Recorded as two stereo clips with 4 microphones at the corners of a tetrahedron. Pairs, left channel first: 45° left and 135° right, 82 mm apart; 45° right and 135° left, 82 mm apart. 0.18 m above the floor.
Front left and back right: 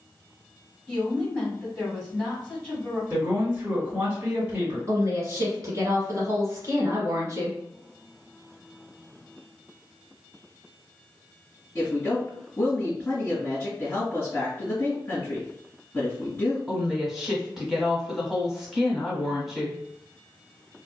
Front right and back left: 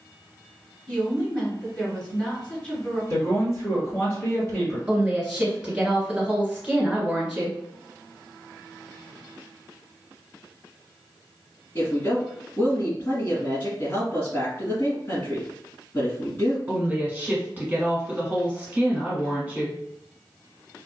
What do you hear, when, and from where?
0.9 s a woman speaking: straight ahead, 1.3 m
3.1 s a man speaking: 80° right, 1.9 m
4.9 s a woman speaking: 145° right, 1.6 m
11.8 s a woman speaking: 10° right, 1.7 m
16.7 s a woman speaking: 150° left, 1.0 m